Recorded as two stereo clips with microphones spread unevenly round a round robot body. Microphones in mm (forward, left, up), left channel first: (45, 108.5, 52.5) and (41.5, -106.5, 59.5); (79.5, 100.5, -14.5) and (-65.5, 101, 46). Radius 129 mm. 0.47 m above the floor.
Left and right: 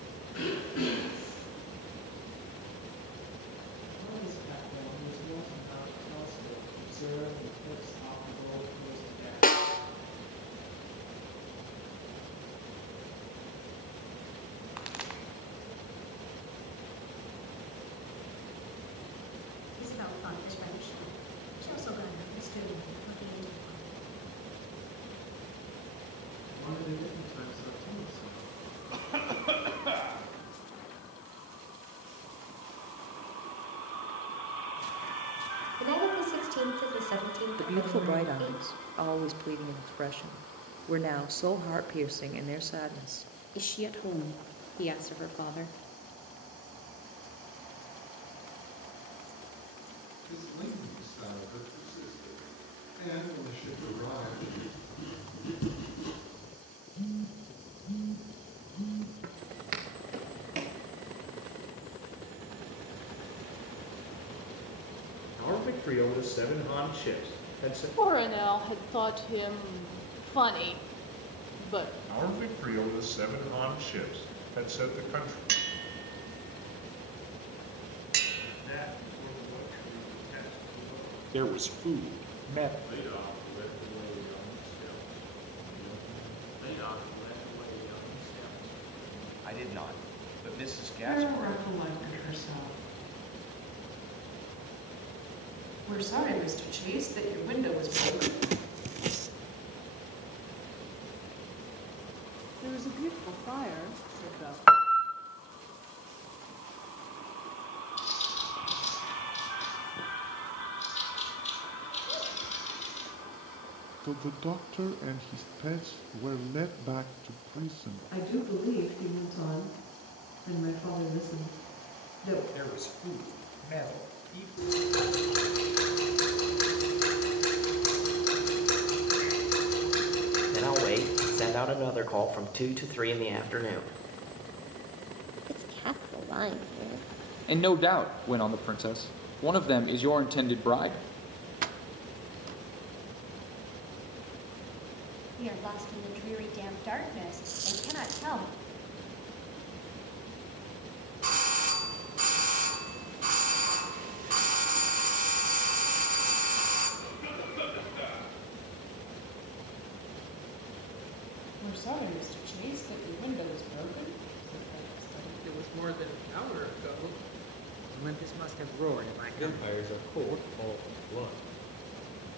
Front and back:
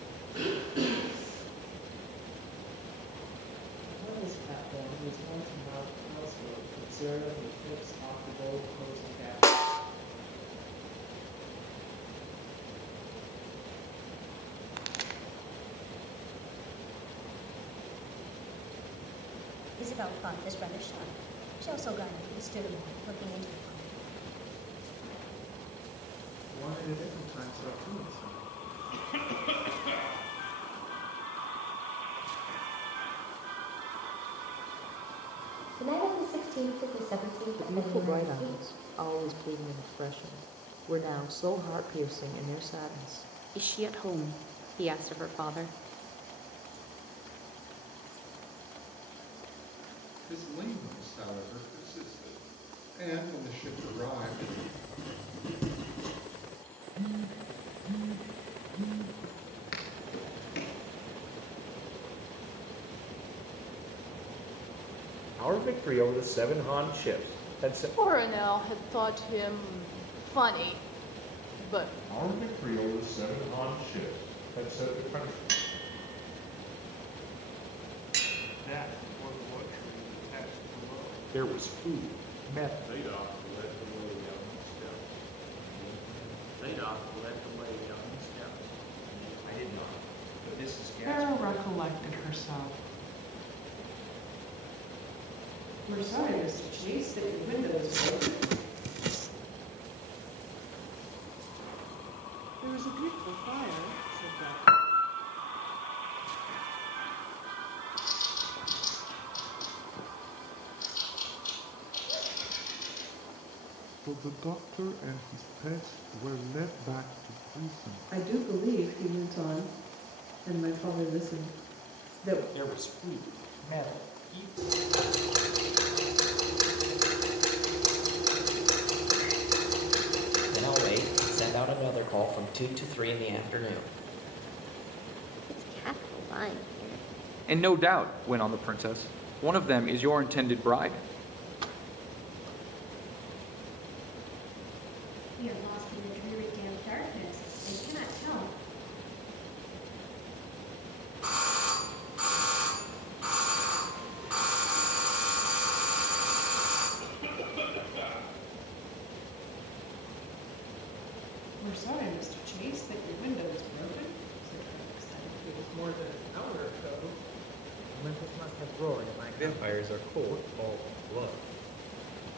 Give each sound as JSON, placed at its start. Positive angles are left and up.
{"t": 0.3, "sound": "throat clearing", "azimuth_deg": 120, "distance_m": 8.0}
{"t": 3.9, "sound": "a woman speaking", "azimuth_deg": 105, "distance_m": 8.0}
{"t": 9.4, "sound": "a snare drum", "azimuth_deg": 50, "distance_m": 1.6}
{"t": 14.8, "sound": "a pop", "azimuth_deg": -175, "distance_m": 1.5}
{"t": 19.8, "sound": "a woman speaking", "azimuth_deg": 105, "distance_m": 3.0}
{"t": 26.5, "sound": "a man speaking", "azimuth_deg": 80, "distance_m": 6.5}
{"t": 28.9, "sound": "a cough", "azimuth_deg": -20, "distance_m": 3.5}
{"t": 35.8, "sound": "a woman speaking", "azimuth_deg": -100, "distance_m": 2.5}
{"t": 37.6, "sound": "a woman speaking", "azimuth_deg": -100, "distance_m": 1.0}
{"t": 43.5, "sound": "a woman speaking", "azimuth_deg": 75, "distance_m": 1.4}
{"t": 50.3, "sound": "a man speaking", "azimuth_deg": 90, "distance_m": 9.0}
{"t": 53.6, "sound": "writing", "azimuth_deg": 80, "distance_m": 8.5}
{"t": 57.0, "sound": "a phone buzzing", "azimuth_deg": 130, "distance_m": 5.0}
{"t": 59.2, "sound": "footsteps", "azimuth_deg": -50, "distance_m": 2.5}
{"t": 65.4, "sound": "a man speaking", "azimuth_deg": 95, "distance_m": 1.7}
{"t": 68.0, "sound": "a woman speaking", "azimuth_deg": 30, "distance_m": 1.4}
{"t": 72.1, "sound": "a man speaking", "azimuth_deg": -70, "distance_m": 2.5}
{"t": 75.5, "sound": "a bell", "azimuth_deg": -140, "distance_m": 1.2}
{"t": 78.7, "sound": "a man speaking", "azimuth_deg": 65, "distance_m": 4.0}
{"t": 81.3, "sound": "a man speaking", "azimuth_deg": -70, "distance_m": 1.2}
{"t": 82.8, "sound": "a man speaking", "azimuth_deg": 75, "distance_m": 7.0}
{"t": 86.5, "sound": "a man speaking", "azimuth_deg": 100, "distance_m": 5.5}
{"t": 89.4, "sound": "a man speaking", "azimuth_deg": -5, "distance_m": 3.0}
{"t": 91.1, "sound": "a woman speaking", "azimuth_deg": 75, "distance_m": 5.0}
{"t": 95.9, "sound": "a woman speaking", "azimuth_deg": -115, "distance_m": 4.0}
{"t": 97.6, "sound": "tape being pulled", "azimuth_deg": -150, "distance_m": 0.7}
{"t": 102.6, "sound": "a woman speaking", "azimuth_deg": 175, "distance_m": 1.1}
{"t": 104.7, "sound": "a piano", "azimuth_deg": 0, "distance_m": 0.6}
{"t": 108.0, "sound": "a bird", "azimuth_deg": 30, "distance_m": 3.5}
{"t": 114.0, "sound": "a man speaking", "azimuth_deg": -85, "distance_m": 0.7}
{"t": 118.1, "sound": "a woman speaking", "azimuth_deg": 105, "distance_m": 7.5}
{"t": 122.5, "sound": "a man speaking", "azimuth_deg": 50, "distance_m": 3.5}
{"t": 124.6, "sound": "ticking", "azimuth_deg": 120, "distance_m": 9.0}
{"t": 130.5, "sound": "a man speaking", "azimuth_deg": 10, "distance_m": 1.9}
{"t": 135.5, "sound": "a woman speaking", "azimuth_deg": -40, "distance_m": 0.9}
{"t": 137.5, "sound": "a man speaking", "azimuth_deg": 65, "distance_m": 0.9}
{"t": 141.6, "sound": "keys jangling", "azimuth_deg": -105, "distance_m": 0.6}
{"t": 145.4, "sound": "a woman speaking", "azimuth_deg": 0, "distance_m": 4.0}
{"t": 147.4, "sound": "a dropped coin", "azimuth_deg": -85, "distance_m": 1.4}
{"t": 151.2, "sound": "a doorbell", "azimuth_deg": -70, "distance_m": 2.0}
{"t": 157.0, "sound": "a cough", "azimuth_deg": 125, "distance_m": 9.5}
{"t": 161.6, "sound": "a woman speaking", "azimuth_deg": 25, "distance_m": 3.0}
{"t": 165.4, "sound": "a woman speaking", "azimuth_deg": -110, "distance_m": 2.0}
{"t": 167.9, "sound": "a man speaking", "azimuth_deg": -85, "distance_m": 1.4}
{"t": 169.4, "sound": "a man speaking", "azimuth_deg": 145, "distance_m": 2.0}